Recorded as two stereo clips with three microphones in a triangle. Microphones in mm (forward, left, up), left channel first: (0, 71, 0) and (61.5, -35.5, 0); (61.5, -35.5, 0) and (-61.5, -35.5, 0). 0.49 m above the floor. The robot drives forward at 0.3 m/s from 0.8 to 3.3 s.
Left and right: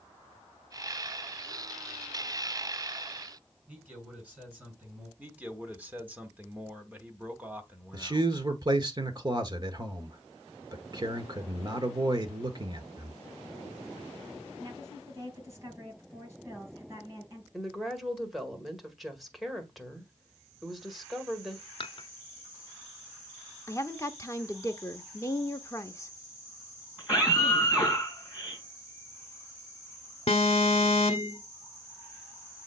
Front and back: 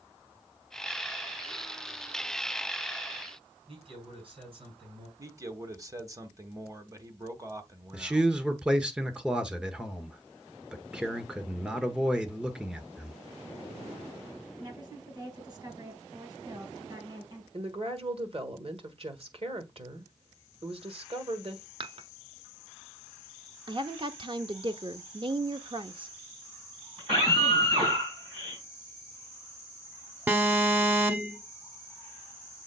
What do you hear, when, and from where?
3.7 s a man speaking: 135° right, 6.5 m
5.2 s a man speaking: 130° right, 1.3 m
7.9 s a man speaking: 100° right, 1.1 m
14.6 s a woman speaking: 125° right, 4 m
17.5 s a woman speaking: 150° right, 1.5 m
21.8 s dishes clattering: 150° left, 0.9 m
23.7 s a woman speaking: 170° left, 0.9 m
27.0 s a scream: 135° right, 3.5 m
30.3 s an alarm: 115° left, 1.3 m